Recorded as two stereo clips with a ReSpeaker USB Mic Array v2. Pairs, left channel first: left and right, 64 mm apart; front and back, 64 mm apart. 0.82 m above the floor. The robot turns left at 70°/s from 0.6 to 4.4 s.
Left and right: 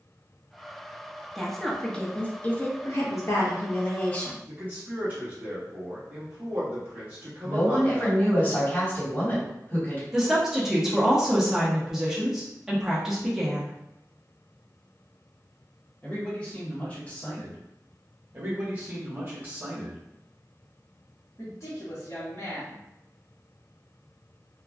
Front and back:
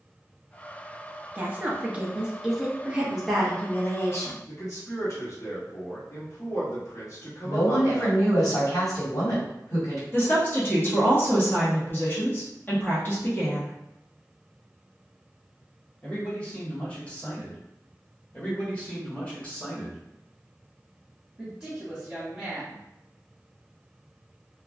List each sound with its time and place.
1.4 s a woman speaking: 175° right, 0.5 m; by 2.8 s 85° left, 0.5 m
2.9 s a woman speaking: 120° left, 0.9 m; by 4.4 s 15° left, 0.9 m
4.5 s a man speaking: 30° right, 1.0 m
7.4 s a woman speaking: 25° left, 1.6 m
10.1 s a woman speaking: 15° right, 0.9 m
16.0 s a man speaking: 45° left, 1.1 m
18.3 s a man speaking: 55° right, 1.1 m
21.4 s a woman speaking: 105° left, 1.2 m